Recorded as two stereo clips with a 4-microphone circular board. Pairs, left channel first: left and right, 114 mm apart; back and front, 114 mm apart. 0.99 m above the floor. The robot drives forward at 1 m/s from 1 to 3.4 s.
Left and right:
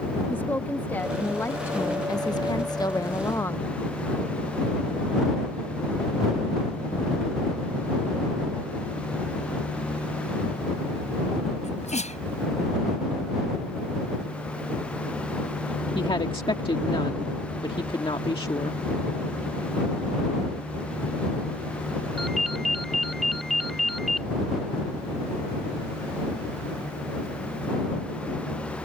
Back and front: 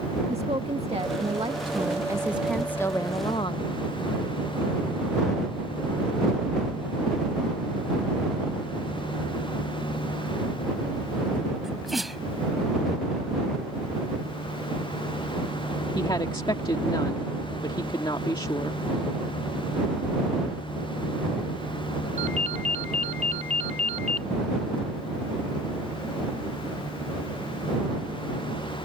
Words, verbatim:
He spoke instead in a light tone as his pen still ran along. He had expected none, but he could not be sure.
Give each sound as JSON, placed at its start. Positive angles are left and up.
{"t": 0.3, "sound": "a woman speaking", "azimuth_deg": 20}
{"t": 11.6, "sound": "a sneeze", "azimuth_deg": 90}
{"t": 15.9, "sound": "a woman speaking", "azimuth_deg": 130}
{"t": 22.2, "sound": "a ringtone", "azimuth_deg": 0}